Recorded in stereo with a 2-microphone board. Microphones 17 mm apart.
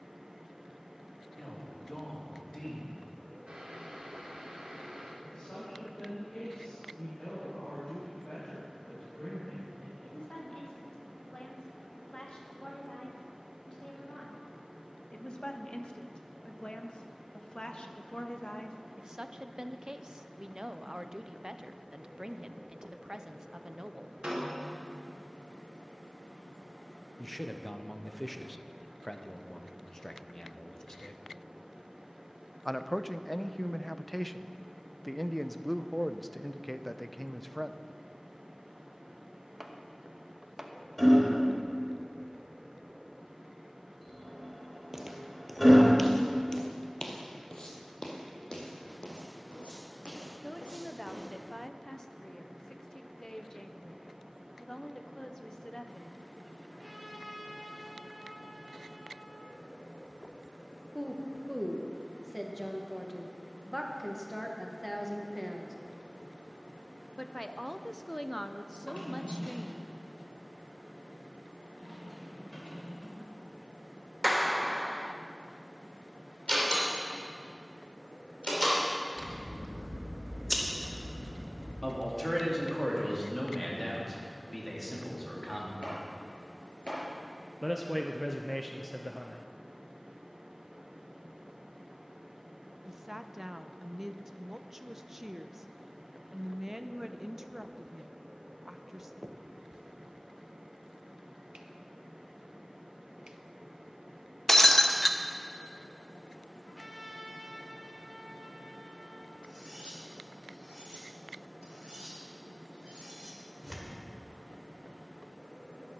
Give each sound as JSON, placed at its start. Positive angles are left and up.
{"t": 1.4, "sound": "a man speaking", "side_deg": 40, "distance_m": 2.5}
{"t": 3.5, "sound": "boiling", "side_deg": -85, "distance_m": 3.5}
{"t": 5.2, "sound": "a woman speaking", "side_deg": 85, "distance_m": 4.0}
{"t": 10.0, "sound": "a woman speaking", "side_deg": 70, "distance_m": 2.5}
{"t": 15.1, "sound": "a woman speaking", "side_deg": 60, "distance_m": 1.0}
{"t": 19.0, "sound": "a woman speaking", "side_deg": -45, "distance_m": 0.6}
{"t": 24.2, "sound": "a snare drum", "side_deg": -65, "distance_m": 3.0}
{"t": 27.2, "sound": "a man speaking", "side_deg": 35, "distance_m": 0.7}
{"t": 32.6, "sound": "a man speaking", "side_deg": 10, "distance_m": 0.5}
{"t": 39.6, "sound": "chopping", "side_deg": -30, "distance_m": 1.0}
{"t": 41.0, "sound": "hammering", "side_deg": 5, "distance_m": 3.0}
{"t": 44.9, "sound": "footsteps", "side_deg": -20, "distance_m": 1.8}
{"t": 50.4, "sound": "a woman speaking", "side_deg": 40, "distance_m": 0.8}
{"t": 56.7, "sound": "a trumpet", "side_deg": 40, "distance_m": 4.5}
{"t": 61.0, "sound": "a woman speaking", "side_deg": 0, "distance_m": 1.1}
{"t": 67.2, "sound": "a woman speaking", "side_deg": 60, "distance_m": 0.5}
{"t": 68.7, "sound": "a drawer", "side_deg": 70, "distance_m": 3.0}
{"t": 74.2, "sound": "a clap", "side_deg": 0, "distance_m": 0.7}
{"t": 76.5, "sound": "a door slam", "side_deg": 75, "distance_m": 3.5}
{"t": 79.2, "sound": "scissors", "side_deg": 0, "distance_m": 2.0}
{"t": 81.8, "sound": "a man speaking", "side_deg": 50, "distance_m": 2.5}
{"t": 85.8, "sound": "chopping", "side_deg": 65, "distance_m": 5.5}
{"t": 87.6, "sound": "a man speaking", "side_deg": 20, "distance_m": 0.6}
{"t": 92.8, "sound": "a woman speaking", "side_deg": -20, "distance_m": 0.6}
{"t": 99.2, "sound": "a finger snap", "side_deg": -60, "distance_m": 0.8}
{"t": 104.5, "sound": "breaking glass", "side_deg": 15, "distance_m": 0.7}
{"t": 106.7, "sound": "a trumpet", "side_deg": -20, "distance_m": 1.1}
{"t": 109.4, "sound": "cutlery clinking", "side_deg": -70, "distance_m": 3.5}
{"t": 113.6, "sound": "tearing paper", "side_deg": -45, "distance_m": 1.9}